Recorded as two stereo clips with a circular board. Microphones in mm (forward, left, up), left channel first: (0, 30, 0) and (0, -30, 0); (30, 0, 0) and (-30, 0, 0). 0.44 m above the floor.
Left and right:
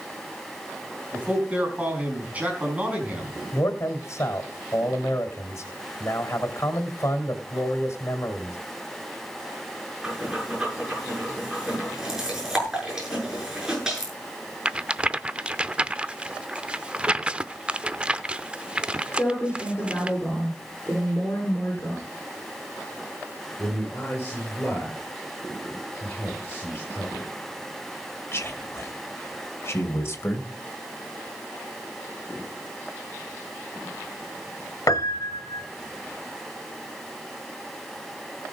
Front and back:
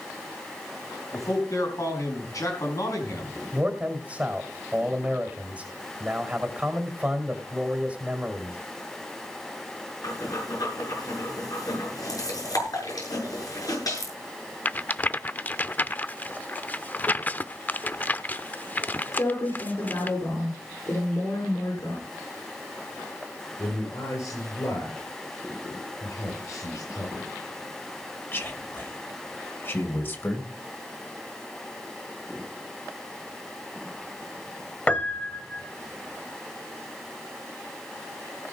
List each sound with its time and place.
1.1 s a man speaking: 25° right, 5 m
3.5 s a man speaking: 115° left, 2.5 m
10.0 s breathing: 10° right, 7 m
14.7 s a rattle: 35° right, 0.5 m
19.1 s a woman speaking: 30° left, 5.5 m
23.6 s a man speaking: 25° left, 8 m
28.3 s a man speaking: 50° left, 2.5 m
34.9 s a piano: 70° left, 0.8 m